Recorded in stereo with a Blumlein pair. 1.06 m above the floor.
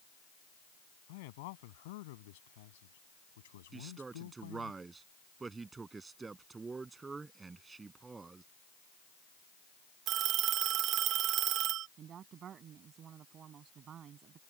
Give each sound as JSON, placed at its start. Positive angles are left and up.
{"t": 1.1, "sound": "a man speaking", "azimuth_deg": 50}
{"t": 3.7, "sound": "a man speaking", "azimuth_deg": -15}
{"t": 10.1, "sound": "a phone ringing", "azimuth_deg": -35}
{"t": 12.0, "sound": "a woman speaking", "azimuth_deg": -30}